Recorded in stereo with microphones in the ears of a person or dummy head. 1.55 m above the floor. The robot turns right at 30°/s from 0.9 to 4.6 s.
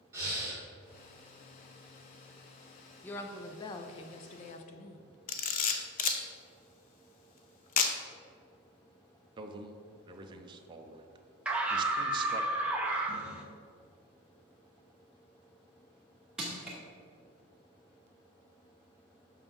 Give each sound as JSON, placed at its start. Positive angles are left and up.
{"t": 0.1, "sound": "breathing", "side_deg": -20, "distance_m": 2.0}
{"t": 3.0, "sound": "a woman speaking", "azimuth_deg": 15, "distance_m": 0.6}
{"t": 5.3, "sound": "a camera shutter", "side_deg": 50, "distance_m": 0.6}
{"t": 9.4, "sound": "a man speaking", "side_deg": -25, "distance_m": 0.8}
{"t": 11.4, "sound": "a scream", "side_deg": -5, "distance_m": 0.9}
{"t": 16.4, "sound": "crushing", "side_deg": -5, "distance_m": 1.2}